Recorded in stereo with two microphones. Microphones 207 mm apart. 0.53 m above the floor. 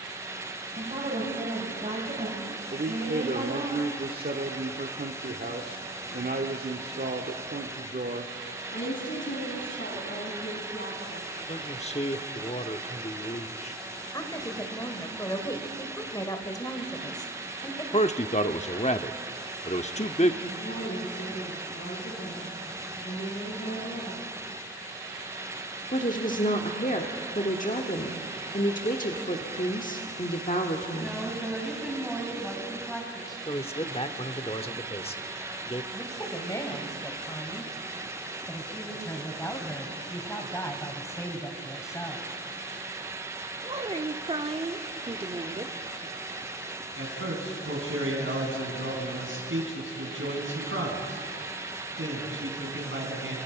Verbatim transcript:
And Father was saying, God said, to be clear, there no group was settled into a country house when I was installed at Point du Jour. Let me see if water can be reached. At first he thought it was a rabbit, but it was too big. But it was not a hare, but a dragon, and it waited for the prince and devoured him. So he slid back one of the doors of the case. Gave looks like a man, said Connie. But if you return without her, you shall die by the same death yourself. Why are you crying? He demanded. At first, poor Fairy Alexandrina was speechless with joy as he cried. Then she took him by the hand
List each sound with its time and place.
0.8 s a woman speaking: 40° right (ahead or behind), 4 m
2.7 s a man speaking: 50° right (ahead or behind), 1.1 m
8.7 s a woman speaking: 70° left (ahead or behind), 5 m
11.5 s a man speaking: 30° left (ahead or behind), 1.0 m
14.1 s a woman speaking: 20° left (ahead or behind), 1.9 m
17.9 s a man speaking: 35° left (ahead or behind), 0.7 m
20.4 s a woman speaking: 65° left (ahead or behind), 9 m
25.9 s a woman speaking: 40° left (ahead or behind), 1.2 m
31.0 s a woman speaking: centre (ahead or behind), 4.5 m
33.5 s a man speaking: 30° left (ahead or behind), 1.1 m
35.9 s a woman speaking: 20° left (ahead or behind), 3 m
38.5 s a woman speaking: 15° left (ahead or behind), 2.5 m
43.6 s a woman speaking: 25° right (ahead or behind), 1.1 m
47.0 s a man speaking: 80° right, 4.5 m